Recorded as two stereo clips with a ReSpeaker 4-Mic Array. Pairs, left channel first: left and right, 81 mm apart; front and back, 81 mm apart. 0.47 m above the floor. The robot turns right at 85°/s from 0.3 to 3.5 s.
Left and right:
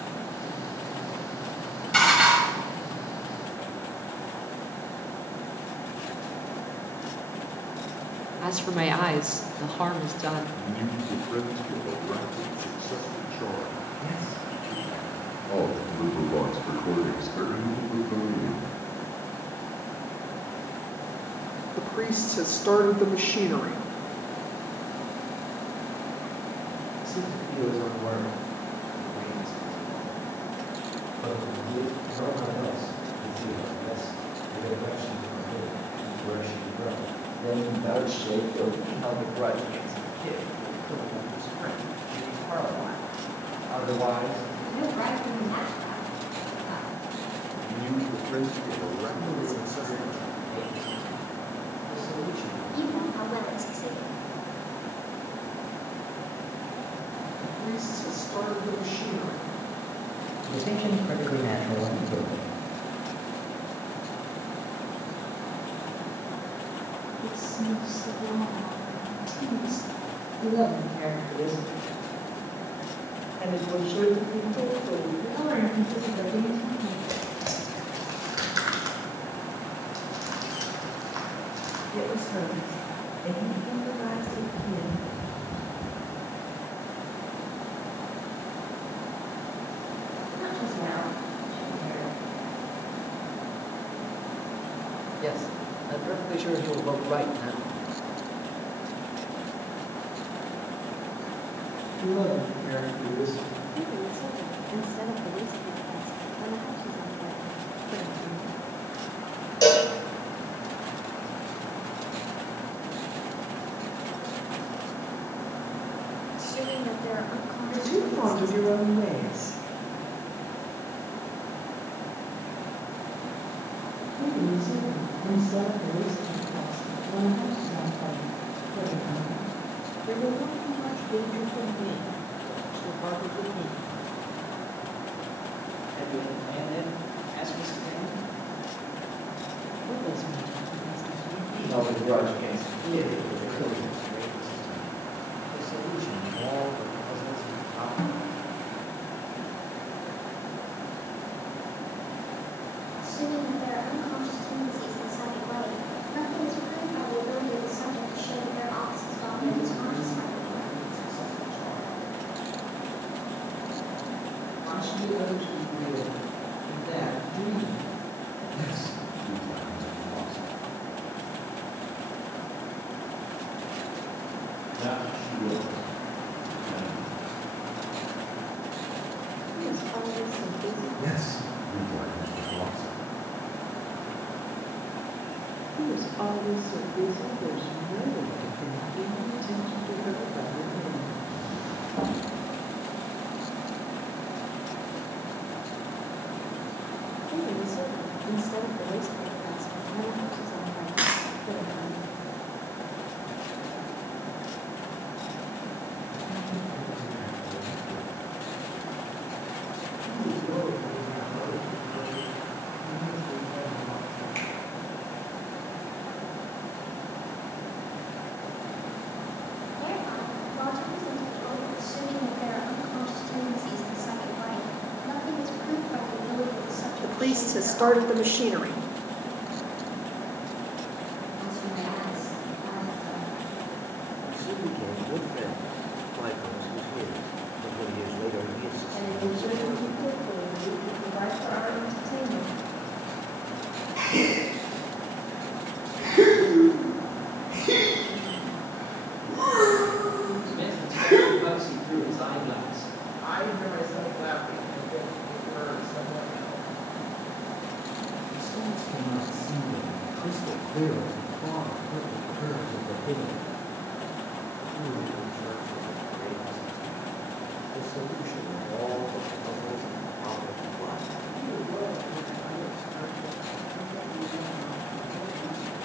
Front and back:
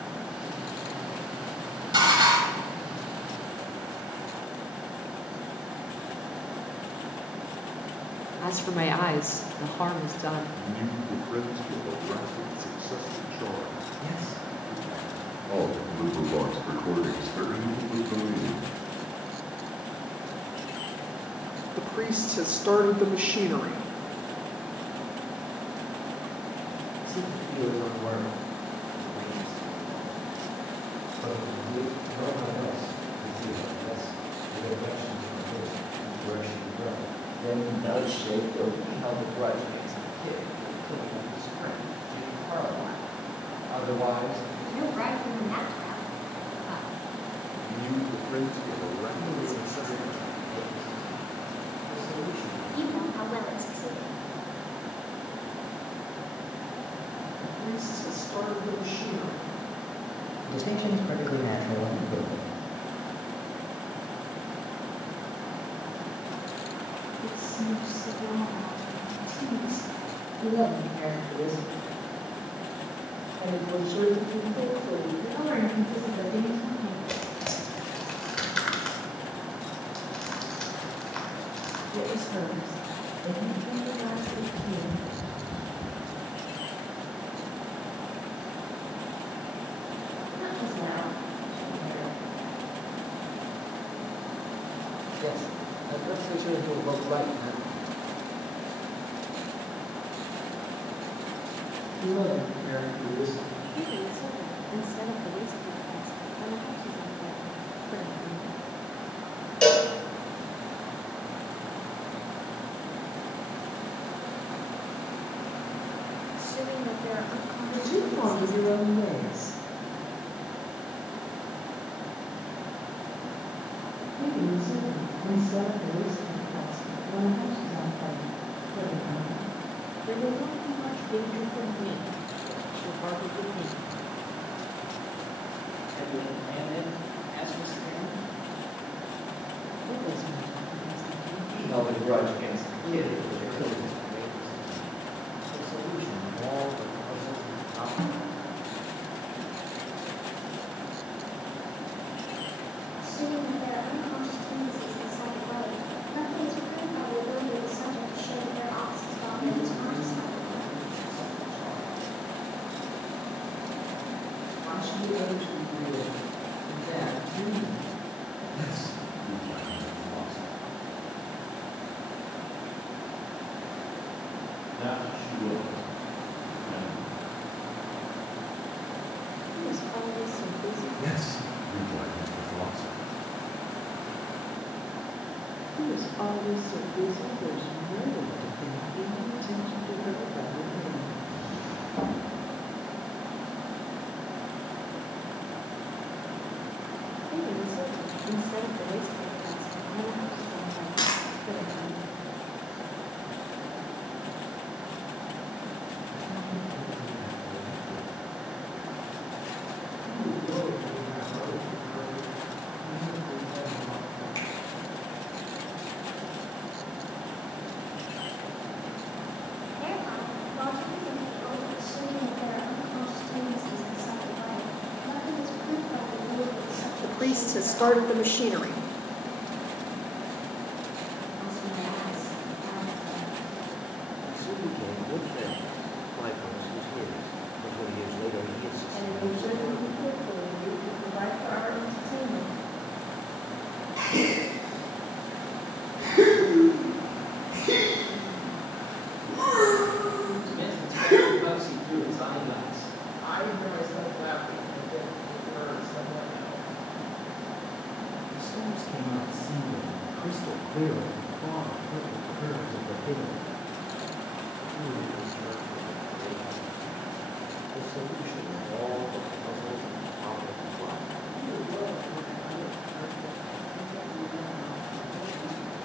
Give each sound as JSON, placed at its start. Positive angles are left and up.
{"t": 1.9, "sound": "dishes clattering", "azimuth_deg": 170, "distance_m": 1.6}
{"t": 8.4, "sound": "a woman speaking", "azimuth_deg": -25, "distance_m": 0.8}
{"t": 10.6, "sound": "a man speaking", "azimuth_deg": 135, "distance_m": 1.1}
{"t": 14.0, "sound": "a man speaking", "azimuth_deg": 135, "distance_m": 1.8}
{"t": 15.5, "sound": "a man speaking", "azimuth_deg": 105, "distance_m": 1.8}
{"t": 21.8, "sound": "a woman speaking", "azimuth_deg": 125, "distance_m": 0.8}
{"t": 27.0, "sound": "a man speaking", "azimuth_deg": 65, "distance_m": 4.0}
{"t": 31.2, "sound": "a man speaking", "azimuth_deg": -135, "distance_m": 6.0}
{"t": 37.4, "sound": "a man speaking", "azimuth_deg": -100, "distance_m": 6.0}
{"t": 38.8, "sound": "a man speaking", "azimuth_deg": -150, "distance_m": 2.5}
{"t": 44.6, "sound": "a woman speaking", "azimuth_deg": 90, "distance_m": 4.5}
{"t": 47.6, "sound": "a man speaking", "azimuth_deg": -45, "distance_m": 1.2}
{"t": 49.2, "sound": "a man speaking", "azimuth_deg": 75, "distance_m": 4.5}
{"t": 52.7, "sound": "a woman speaking", "azimuth_deg": 65, "distance_m": 1.6}
{"t": 57.4, "sound": "a woman speaking", "azimuth_deg": 45, "distance_m": 3.5}
{"t": 60.5, "sound": "a man speaking", "azimuth_deg": 35, "distance_m": 2.0}
{"t": 67.2, "sound": "a woman speaking", "azimuth_deg": 70, "distance_m": 4.5}
{"t": 70.4, "sound": "a man speaking", "azimuth_deg": -125, "distance_m": 5.0}
{"t": 73.4, "sound": "a woman speaking", "azimuth_deg": 170, "distance_m": 2.5}
{"t": 75.2, "sound": "a woman speaking", "azimuth_deg": -130, "distance_m": 4.0}
{"t": 77.1, "sound": "tearing paper", "azimuth_deg": -80, "distance_m": 1.6}
{"t": 81.9, "sound": "a woman speaking", "azimuth_deg": 155, "distance_m": 1.6}
{"t": 84.1, "sound": "tapping", "azimuth_deg": 20, "distance_m": 4.0}
{"t": 90.3, "sound": "a woman speaking", "azimuth_deg": -140, "distance_m": 3.5}
{"t": 95.2, "sound": "a man speaking", "azimuth_deg": -175, "distance_m": 1.3}
{"t": 102.0, "sound": "a man speaking", "azimuth_deg": 35, "distance_m": 4.0}
{"t": 103.8, "sound": "a woman speaking", "azimuth_deg": -40, "distance_m": 0.9}
{"t": 109.6, "sound": "a cowbell", "azimuth_deg": 75, "distance_m": 2.5}
{"t": 116.4, "sound": "a woman speaking", "azimuth_deg": 125, "distance_m": 1.2}
{"t": 117.7, "sound": "a woman speaking", "azimuth_deg": 5, "distance_m": 1.5}
{"t": 124.2, "sound": "a woman speaking", "azimuth_deg": -125, "distance_m": 5.5}
{"t": 130.1, "sound": "a man speaking", "azimuth_deg": 55, "distance_m": 1.0}
{"t": 135.9, "sound": "a man speaking", "azimuth_deg": 70, "distance_m": 3.5}
{"t": 139.9, "sound": "a woman speaking", "azimuth_deg": -175, "distance_m": 1.2}
{"t": 141.5, "sound": "a man speaking", "azimuth_deg": -105, "distance_m": 6.0}
{"t": 142.8, "sound": "a man speaking", "azimuth_deg": -115, "distance_m": 1.8}
{"t": 148.0, "sound": "a snare drum", "azimuth_deg": 135, "distance_m": 1.4}
{"t": 153.0, "sound": "a woman speaking", "azimuth_deg": 30, "distance_m": 5.0}
{"t": 159.2, "sound": "a man speaking", "azimuth_deg": 100, "distance_m": 3.0}
{"t": 164.6, "sound": "a woman speaking", "azimuth_deg": 65, "distance_m": 4.0}
{"t": 168.5, "sound": "a man speaking", "azimuth_deg": 80, "distance_m": 5.0}
{"t": 174.8, "sound": "a man speaking", "azimuth_deg": -100, "distance_m": 3.0}
{"t": 179.6, "sound": "a woman speaking", "azimuth_deg": -35, "distance_m": 1.8}
{"t": 181.0, "sound": "a man speaking", "azimuth_deg": -90, "distance_m": 1.1}
{"t": 185.8, "sound": "a woman speaking", "azimuth_deg": -40, "distance_m": 1.5}
{"t": 191.3, "sound": "a drawer", "azimuth_deg": -115, "distance_m": 6.0}
{"t": 197.3, "sound": "a woman speaking", "azimuth_deg": 115, "distance_m": 1.2}
{"t": 201.0, "sound": "a dropped coin", "azimuth_deg": -20, "distance_m": 1.1}
{"t": 206.1, "sound": "a man speaking", "azimuth_deg": 165, "distance_m": 2.5}
{"t": 210.0, "sound": "a man speaking", "azimuth_deg": -95, "distance_m": 5.0}
{"t": 214.3, "sound": "a finger snap", "azimuth_deg": 35, "distance_m": 3.5}
{"t": 219.8, "sound": "a woman speaking", "azimuth_deg": 105, "distance_m": 3.0}
{"t": 221.8, "sound": "a woman speaking", "azimuth_deg": 10, "distance_m": 3.0}
{"t": 227.0, "sound": "a woman speaking", "azimuth_deg": -45, "distance_m": 0.9}
{"t": 231.4, "sound": "a woman speaking", "azimuth_deg": -130, "distance_m": 3.5}
{"t": 234.2, "sound": "a man speaking", "azimuth_deg": -45, "distance_m": 1.0}
{"t": 238.9, "sound": "a woman speaking", "azimuth_deg": 60, "distance_m": 3.0}
{"t": 244.0, "sound": "a gasp", "azimuth_deg": -135, "distance_m": 5.0}
{"t": 250.4, "sound": "a man speaking", "azimuth_deg": -130, "distance_m": 5.5}
{"t": 253.2, "sound": "a woman speaking", "azimuth_deg": 25, "distance_m": 3.0}
{"t": 258.4, "sound": "a man speaking", "azimuth_deg": 60, "distance_m": 0.9}
{"t": 264.7, "sound": "a man speaking", "azimuth_deg": 125, "distance_m": 1.5}
{"t": 271.4, "sound": "a man speaking", "azimuth_deg": -130, "distance_m": 5.5}